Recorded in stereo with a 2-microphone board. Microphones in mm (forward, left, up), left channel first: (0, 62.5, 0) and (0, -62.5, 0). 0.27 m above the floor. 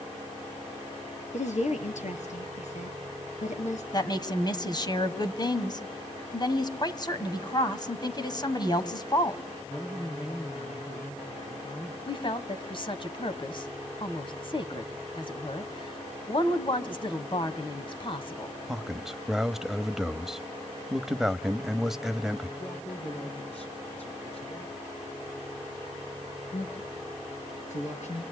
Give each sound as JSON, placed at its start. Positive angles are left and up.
{"t": 1.3, "sound": "a woman speaking", "side_deg": 70, "distance_m": 4.5}
{"t": 3.9, "sound": "a woman speaking", "side_deg": 35, "distance_m": 2.0}
{"t": 9.7, "sound": "a woman speaking", "side_deg": 50, "distance_m": 4.0}
{"t": 12.1, "sound": "a woman speaking", "side_deg": 40, "distance_m": 2.0}
{"t": 18.7, "sound": "a man speaking", "side_deg": -5, "distance_m": 1.0}
{"t": 22.6, "sound": "a man speaking", "side_deg": 55, "distance_m": 8.0}
{"t": 26.5, "sound": "a man speaking", "side_deg": 70, "distance_m": 5.5}